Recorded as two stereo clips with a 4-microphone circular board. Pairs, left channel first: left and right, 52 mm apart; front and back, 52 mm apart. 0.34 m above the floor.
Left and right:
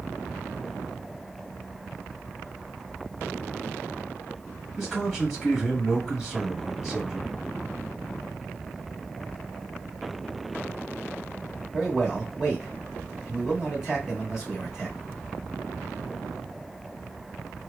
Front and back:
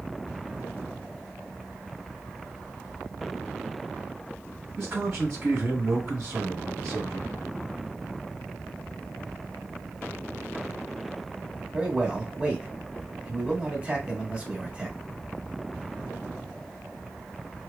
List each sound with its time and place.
4.8 s a man speaking: 175° right, 1.4 m
11.7 s a man speaking: 150° right, 1.3 m